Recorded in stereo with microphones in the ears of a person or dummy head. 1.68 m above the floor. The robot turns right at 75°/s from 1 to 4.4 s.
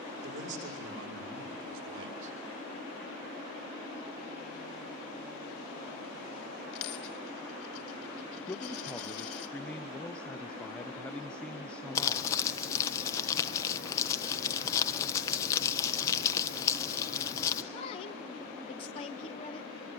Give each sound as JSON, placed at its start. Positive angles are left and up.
{"t": 0.2, "sound": "a man speaking", "azimuth_deg": -140, "distance_m": 4.5}
{"t": 6.7, "sound": "a dropped coin", "side_deg": 65, "distance_m": 3.0}
{"t": 8.5, "sound": "a man speaking", "side_deg": 10, "distance_m": 0.7}
{"t": 11.9, "sound": "crumpling", "side_deg": 20, "distance_m": 1.1}
{"t": 17.7, "sound": "a woman speaking", "side_deg": 40, "distance_m": 1.3}